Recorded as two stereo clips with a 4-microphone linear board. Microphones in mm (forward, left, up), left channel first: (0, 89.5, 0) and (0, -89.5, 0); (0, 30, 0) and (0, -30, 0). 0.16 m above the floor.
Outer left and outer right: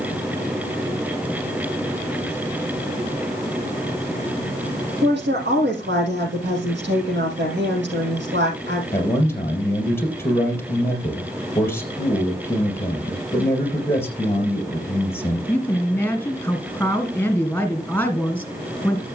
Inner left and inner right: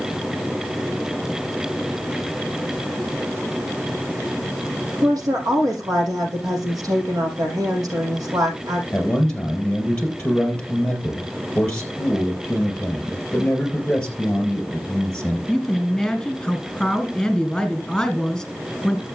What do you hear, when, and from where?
5.0 s a woman speaking: 80° right, 5.5 m
8.9 s a man speaking: 15° left (ahead or behind), 4 m
15.5 s a woman speaking: 10° left (ahead or behind), 1.7 m